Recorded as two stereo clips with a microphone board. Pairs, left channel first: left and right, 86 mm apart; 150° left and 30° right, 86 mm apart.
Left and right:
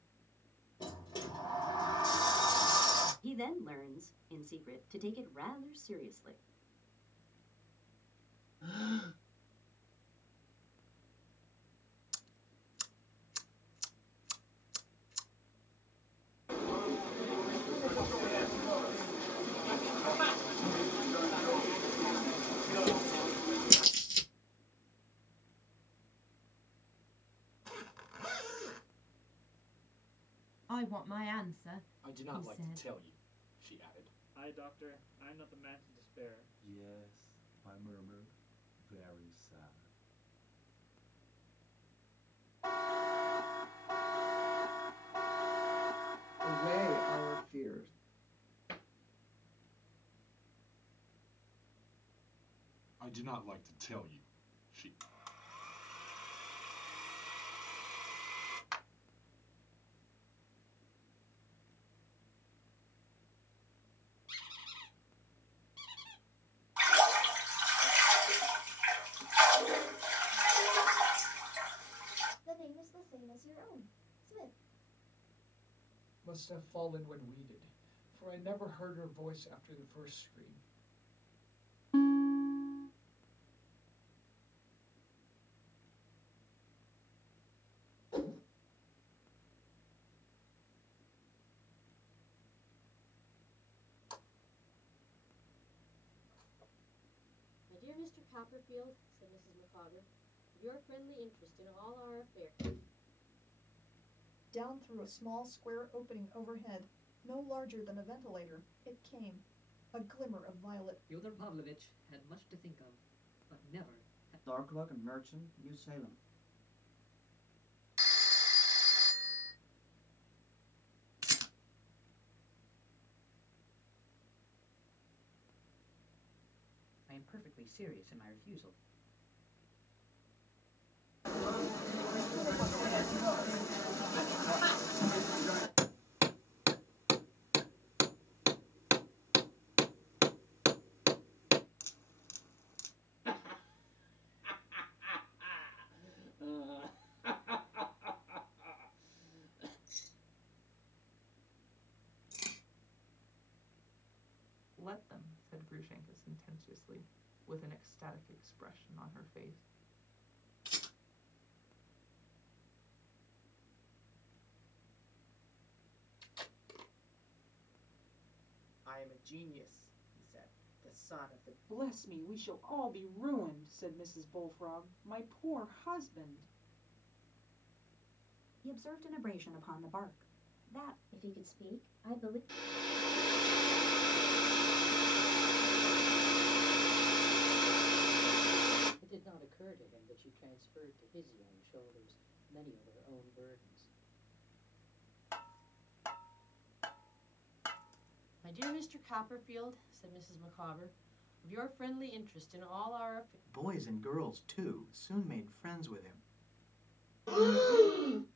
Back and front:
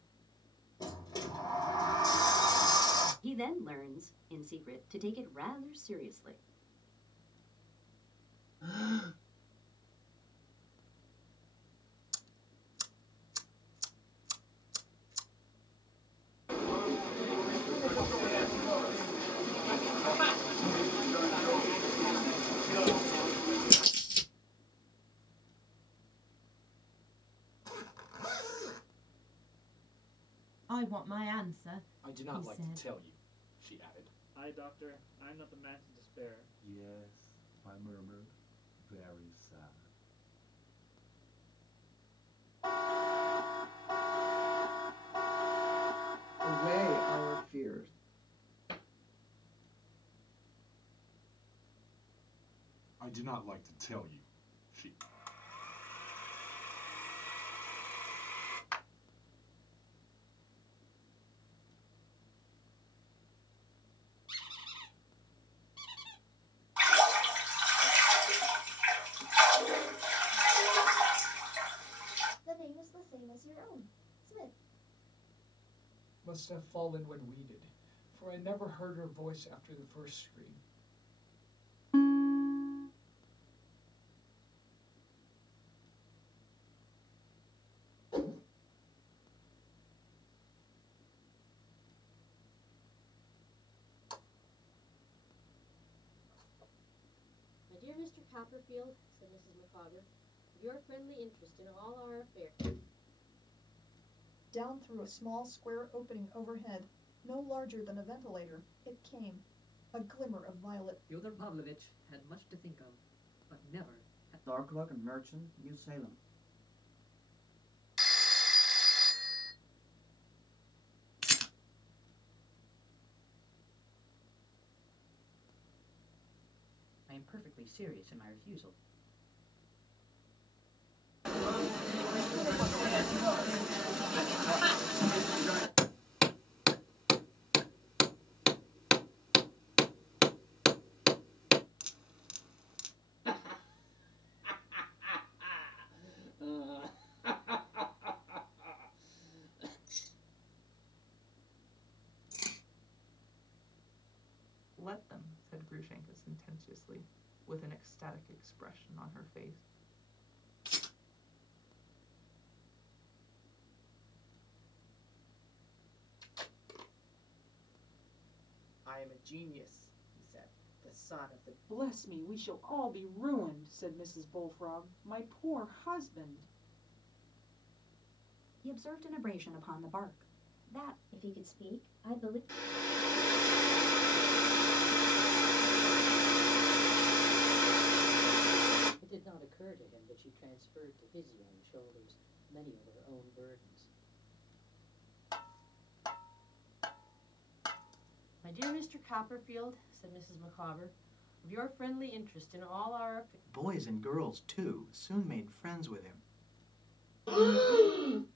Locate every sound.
0.8 s a sliding door: 115° left, 1.1 m
3.2 s a woman speaking: 35° left, 1.1 m
8.6 s a gasp: 105° left, 0.8 m
12.1 s ticking: 10° right, 0.7 m
16.5 s frying: 115° left, 0.9 m
22.9 s a crack: 135° left, 3.5 m
27.6 s a zipper: 170° left, 0.7 m
30.7 s a woman speaking: 20° left, 1.6 m
32.0 s a man speaking: 115° left, 2.5 m
34.4 s a man speaking: 135° left, 3 m
36.6 s a man speaking: 165° right, 1.1 m
42.6 s a buzzer: 135° left, 0.8 m
46.4 s a woman speaking: 30° left, 1.4 m
48.7 s a cupboard door: 135° left, 3.5 m
53.0 s a man speaking: 165° left, 1.4 m
55.0 s a blender: 170° right, 1.4 m
58.7 s a clap: 170° right, 1.0 m
64.3 s a squeak: 125° left, 3 m
66.8 s a splash: 55° right, 1.1 m
72.5 s a woman speaking: 120° left, 3.5 m
76.2 s a man speaking: 110° left, 4 m
81.9 s a guitar: 95° left, 2 m
88.1 s a whoosh: 120° left, 4.5 m
94.1 s a splash: 125° left, 2 m
97.7 s a woman speaking: 130° left, 4 m
102.6 s a thud: 140° left, 1.5 m
104.5 s a woman speaking: 110° left, 4 m
111.1 s a man speaking: 95° left, 2.5 m
114.5 s a man speaking: 20° left, 1.8 m
118.0 s a phone ringing: 115° right, 0.7 m
121.2 s a rattle: 120° right, 0.9 m
127.1 s a man speaking: 35° left, 1.5 m
131.2 s frying: 50° left, 0.8 m
135.8 s hammering: 130° right, 0.7 m
141.8 s dripping: 45° left, 0.5 m
143.2 s laughter: 135° left, 2.5 m
149.9 s keys jangling: 80° left, 0.9 m
152.3 s a crack: 120° left, 1.5 m
154.8 s a woman speaking: 145° right, 1.0 m
160.7 s a rattle: 125° left, 4 m
166.2 s tape being pulled: 110° left, 1.1 m
168.8 s a man speaking: 135° left, 3 m
171.7 s a woman speaking: 125° left, 3 m
178.6 s a woman speaking: 35° left, 1.2 m
181.1 s a woman speaking: 130° left, 4 m
182.5 s a hair dryer: 100° left, 2 m
189.0 s a man speaking: 115° left, 3.5 m
195.3 s tapping: 145° left, 0.6 m
198.4 s a woman speaking: 175° right, 1.2 m
203.5 s a man speaking: 40° left, 1.1 m
207.3 s breathing: 140° left, 1.1 m